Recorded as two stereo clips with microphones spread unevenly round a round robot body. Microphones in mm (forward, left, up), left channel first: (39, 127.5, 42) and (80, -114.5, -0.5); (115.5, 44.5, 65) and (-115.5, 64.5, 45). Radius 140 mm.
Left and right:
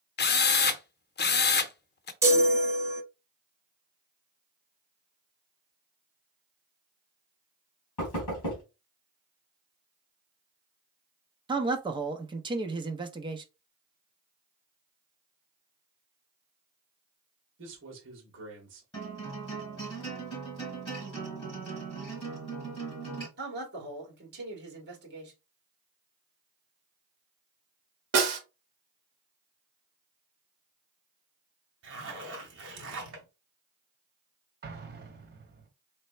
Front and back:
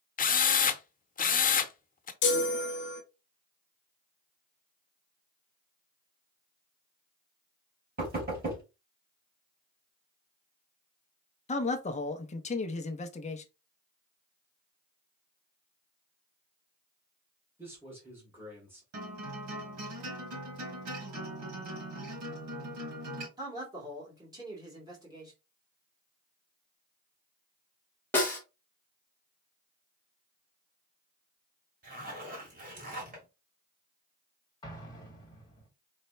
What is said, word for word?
Tom left the hole and continued his investigation. This was his grandson. Tom left the hole and continued his investigation.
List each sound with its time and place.
0.2 s a drill: 50° left, 0.7 m
2.2 s a chime: 15° right, 1.2 m
8.0 s knocking: 125° left, 2.5 m
11.5 s a man speaking: 45° right, 0.6 m
17.6 s a man speaking: 105° right, 1.7 m
18.9 s a guitar: 175° left, 3.5 m
23.4 s a man speaking: 115° right, 1.9 m
28.1 s a snare drum: 90° right, 1.3 m
31.8 s a zipper: 125° right, 1.7 m
34.6 s an explosion: 80° right, 1.5 m